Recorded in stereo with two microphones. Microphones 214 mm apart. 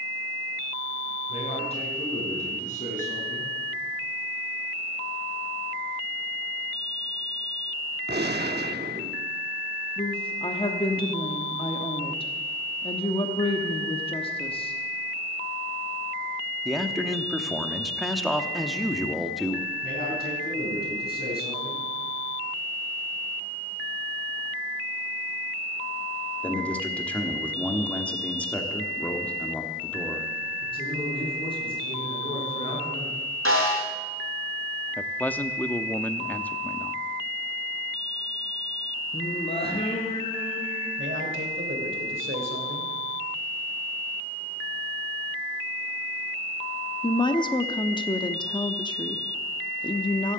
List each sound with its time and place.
1.3 s a man speaking: 30° left (ahead or behind), 6 m; by 3.6 s 40° left (ahead or behind), 6 m
8.1 s a gunshot: 50° right (ahead or behind), 0.6 m
10.0 s a woman speaking: 25° left (ahead or behind), 1.0 m
16.6 s a man speaking: centre (ahead or behind), 0.9 m
19.8 s a man speaking: 45° left (ahead or behind), 4 m
26.4 s a man speaking: 5° left (ahead or behind), 1.4 m
30.6 s a man speaking: 25° left (ahead or behind), 5.5 m
33.5 s a snare drum: 75° right (ahead or behind), 3 m
35.0 s a man speaking: 10° left (ahead or behind), 0.6 m
39.1 s singing: 25° left (ahead or behind), 2.5 m
41.0 s a man speaking: 65° right (ahead or behind), 3 m
47.0 s a woman speaking: 20° left (ahead or behind), 0.8 m